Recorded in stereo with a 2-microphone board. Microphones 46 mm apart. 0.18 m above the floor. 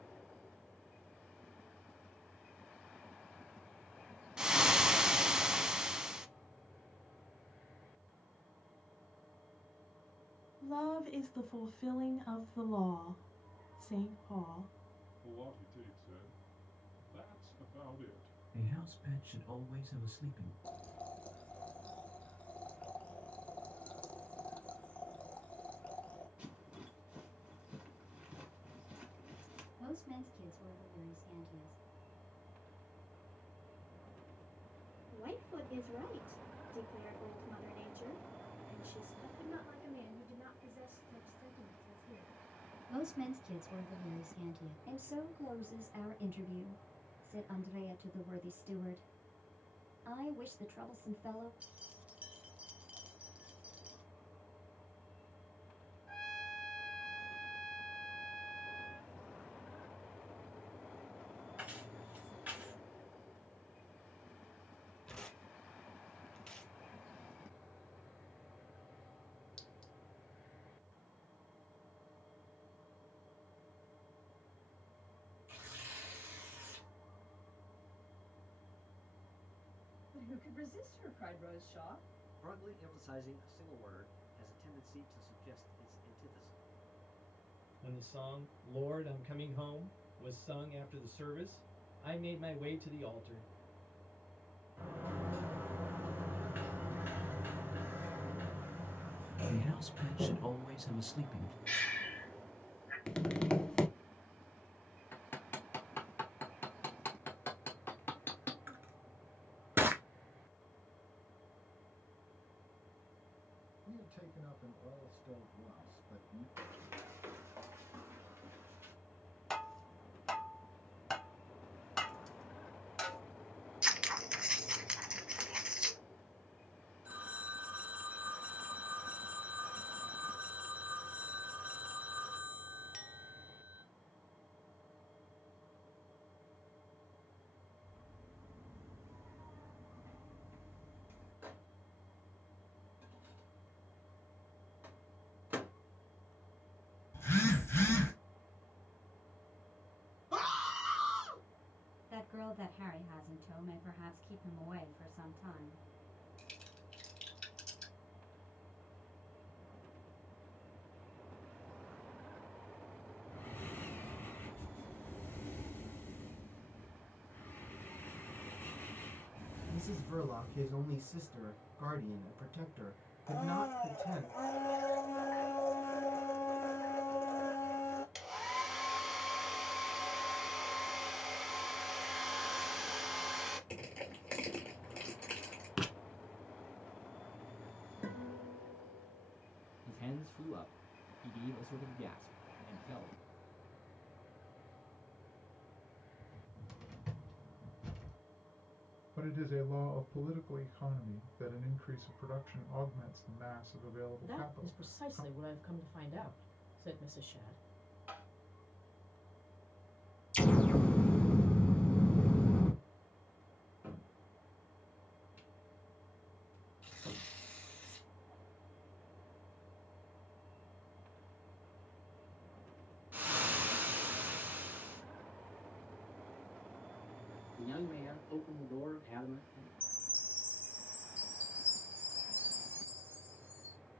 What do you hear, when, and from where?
4.4 s frying: 15° right (ahead or behind), 0.6 m
10.6 s a woman speaking: 15° left (ahead or behind), 1.0 m
15.2 s a man speaking: 20° right (ahead or behind), 1.8 m
18.5 s a man speaking: 45° right (ahead or behind), 3 m
20.6 s boiling: 30° left (ahead or behind), 0.6 m
26.4 s a rattle: 25° right (ahead or behind), 1.9 m
29.8 s a woman speaking: 30° right (ahead or behind), 1.3 m
35.1 s a woman speaking: 40° right (ahead or behind), 2.5 m
39.2 s a woman speaking: 50° right (ahead or behind), 2.5 m
42.9 s a woman speaking: 20° right (ahead or behind), 1.2 m
44.9 s a woman speaking: 50° right (ahead or behind), 2.5 m
51.6 s keys jangling: 30° right (ahead or behind), 0.8 m
56.1 s a trumpet: 10° left (ahead or behind), 0.7 m
61.6 s keys jangling: 35° right (ahead or behind), 1.8 m
65.1 s tearing paper: 15° left (ahead or behind), 0.9 m
69.6 s a clink: 20° left (ahead or behind), 1.3 m
75.5 s tearing paper: 55° right (ahead or behind), 2.5 m
80.1 s a woman speaking: 10° left (ahead or behind), 2 m
82.4 s a man speaking: 10° right (ahead or behind), 1.8 m
87.8 s a man speaking: 45° right (ahead or behind), 2.5 m
94.8 s a sliding door: 55° right (ahead or behind), 1.5 m
99.5 s a man speaking: 5° right (ahead or behind), 1.0 m
101.7 s breathing: 25° left (ahead or behind), 1.5 m
103.1 s tapping: 20° left (ahead or behind), 0.5 m
105.1 s hammering: 55° left (ahead or behind), 1.1 m
108.7 s crushing: 55° right (ahead or behind), 0.7 m
113.9 s a man speaking: 30° right (ahead or behind), 2 m
116.6 s running footsteps: 70° right (ahead or behind), 2.0 m; by 119.0 s 65° right (ahead or behind), 1.5 m
119.5 s tapping: 10° left (ahead or behind), 0.9 m
123.8 s scissors: 20° right (ahead or behind), 0.7 m
127.0 s a phone ringing: 40° right (ahead or behind), 0.9 m
132.9 s a clink: 10° right (ahead or behind), 0.9 m
137.8 s footsteps: 20° right (ahead or behind), 1.0 m; by 141.3 s 50° right (ahead or behind), 1.9 m
141.4 s a microwave: 50° right (ahead or behind), 1.8 m
147.1 s a phone buzzing: 65° left (ahead or behind), 1.3 m
150.3 s a scream: 15° right (ahead or behind), 1.2 m
152.1 s a woman speaking: 45° right (ahead or behind), 1.8 m
156.4 s a crack: 15° left (ahead or behind), 2 m
163.3 s breathing: 50° left (ahead or behind), 1.5 m
169.7 s a man speaking: 60° right (ahead or behind), 2.5 m
173.3 s a blender: 70° left (ahead or behind), 0.8 m
178.2 s a hair dryer: 10° right (ahead or behind), 0.8 m
183.7 s crushing: 25° left (ahead or behind), 1.9 m
185.8 s writing: 5° right (ahead or behind), 1.0 m
188.0 s a guitar: 50° right (ahead or behind), 1.9 m
189.8 s a man speaking: 30° left (ahead or behind), 1.7 m
196.2 s a cupboard door: 15° right (ahead or behind), 1.7 m
199.2 s a man speaking: 60° right (ahead or behind), 2 m
204.2 s a woman speaking: 45° right (ahead or behind), 3 m
208.1 s tapping: 45° right (ahead or behind), 1.5 m
210.3 s an explosion: 25° left (ahead or behind), 0.7 m
213.8 s a cupboard door: 45° right (ahead or behind), 1.7 m
216.8 s tearing paper: 30° left (ahead or behind), 1.9 m
223.1 s frying: 45° right (ahead or behind), 0.9 m
227.6 s a man speaking: 35° left (ahead or behind), 1.4 m
229.8 s a chime: 50° right (ahead or behind), 2.5 m